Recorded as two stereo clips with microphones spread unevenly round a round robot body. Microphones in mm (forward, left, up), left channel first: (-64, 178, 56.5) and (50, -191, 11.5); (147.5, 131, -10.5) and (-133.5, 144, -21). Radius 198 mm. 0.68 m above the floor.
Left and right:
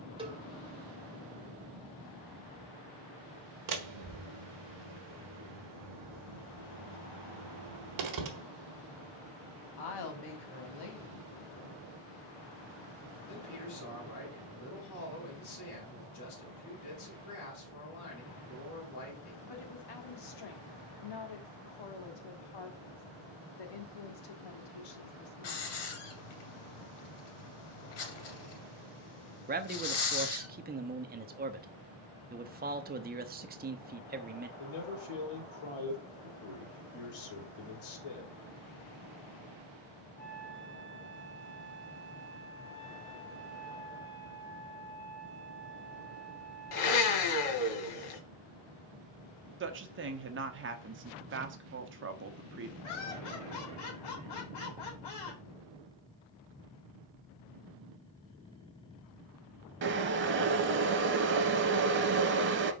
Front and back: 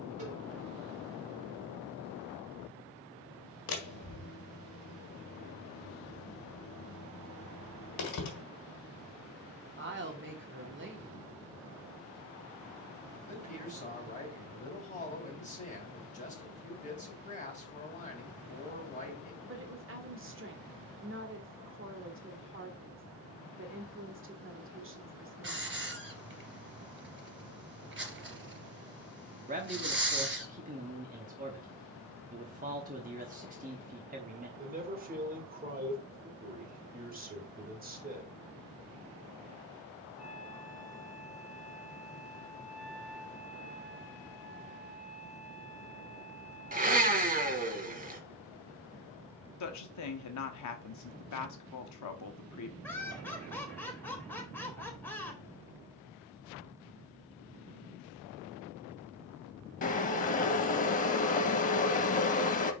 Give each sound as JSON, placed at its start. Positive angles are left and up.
{"t": 0.2, "sound": "a cowbell", "azimuth_deg": -130, "distance_m": 1.2}
{"t": 3.7, "sound": "a door slam", "azimuth_deg": -30, "distance_m": 1.3}
{"t": 9.8, "sound": "a woman speaking", "azimuth_deg": 135, "distance_m": 1.8}
{"t": 13.3, "sound": "a man speaking", "azimuth_deg": 60, "distance_m": 3.0}
{"t": 19.4, "sound": "a woman speaking", "azimuth_deg": 135, "distance_m": 1.9}
{"t": 25.4, "sound": "a hiss", "azimuth_deg": 125, "distance_m": 2.5}
{"t": 29.5, "sound": "a man speaking", "azimuth_deg": -125, "distance_m": 0.8}
{"t": 34.6, "sound": "a man speaking", "azimuth_deg": 120, "distance_m": 2.0}
{"t": 40.2, "sound": "a flute", "azimuth_deg": 60, "distance_m": 3.0}
{"t": 46.7, "sound": "a blender", "azimuth_deg": 115, "distance_m": 1.7}
{"t": 49.6, "sound": "a woman speaking", "azimuth_deg": -20, "distance_m": 1.0}
{"t": 52.8, "sound": "laughter", "azimuth_deg": 80, "distance_m": 3.5}
{"t": 59.8, "sound": "boiling", "azimuth_deg": -25, "distance_m": 0.5}